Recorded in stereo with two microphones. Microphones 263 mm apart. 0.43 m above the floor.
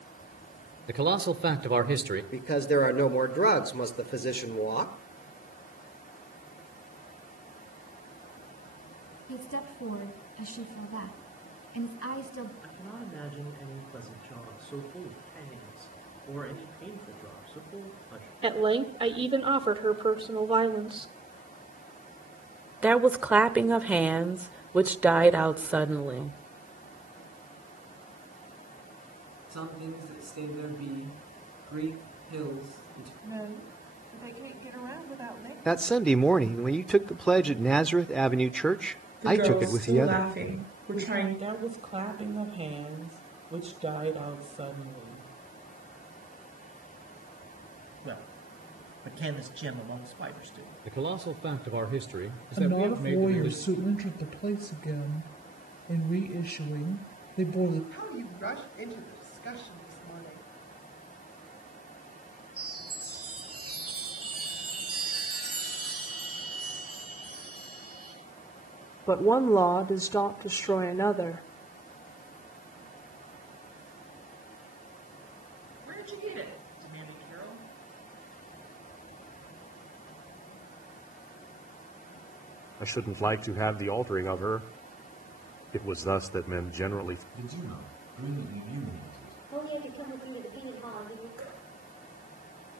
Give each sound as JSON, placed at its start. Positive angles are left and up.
{"t": 0.9, "sound": "a man speaking", "side_deg": -40, "distance_m": 1.3}
{"t": 2.3, "sound": "a man speaking", "side_deg": 35, "distance_m": 1.6}
{"t": 9.3, "sound": "a woman speaking", "side_deg": 65, "distance_m": 2.5}
{"t": 12.6, "sound": "a woman speaking", "side_deg": 5, "distance_m": 5.0}
{"t": 18.4, "sound": "a woman speaking", "side_deg": -20, "distance_m": 1.5}
{"t": 22.8, "sound": "a woman speaking", "side_deg": -5, "distance_m": 1.0}
{"t": 29.5, "sound": "a man speaking", "side_deg": -75, "distance_m": 5.0}
{"t": 33.2, "sound": "a woman speaking", "side_deg": -10, "distance_m": 3.5}
{"t": 35.6, "sound": "a man speaking", "side_deg": 5, "distance_m": 0.7}
{"t": 39.2, "sound": "a woman speaking", "side_deg": -40, "distance_m": 6.0}
{"t": 41.4, "sound": "a woman speaking", "side_deg": -25, "distance_m": 2.5}
{"t": 48.0, "sound": "a man speaking", "side_deg": -50, "distance_m": 2.5}
{"t": 50.9, "sound": "a man speaking", "side_deg": -40, "distance_m": 1.0}
{"t": 52.6, "sound": "a woman speaking", "side_deg": 40, "distance_m": 1.7}
{"t": 57.9, "sound": "a woman speaking", "side_deg": 45, "distance_m": 3.0}
{"t": 62.6, "sound": "a chime", "side_deg": -60, "distance_m": 8.0}
{"t": 69.1, "sound": "a woman speaking", "side_deg": 10, "distance_m": 0.9}
{"t": 75.8, "sound": "a woman speaking", "side_deg": -60, "distance_m": 6.0}
{"t": 82.8, "sound": "a man speaking", "side_deg": 10, "distance_m": 0.7}
{"t": 87.3, "sound": "a man speaking", "side_deg": -75, "distance_m": 4.5}
{"t": 89.5, "sound": "a woman speaking", "side_deg": 15, "distance_m": 8.0}
{"t": 91.4, "sound": "dripping", "side_deg": -60, "distance_m": 9.0}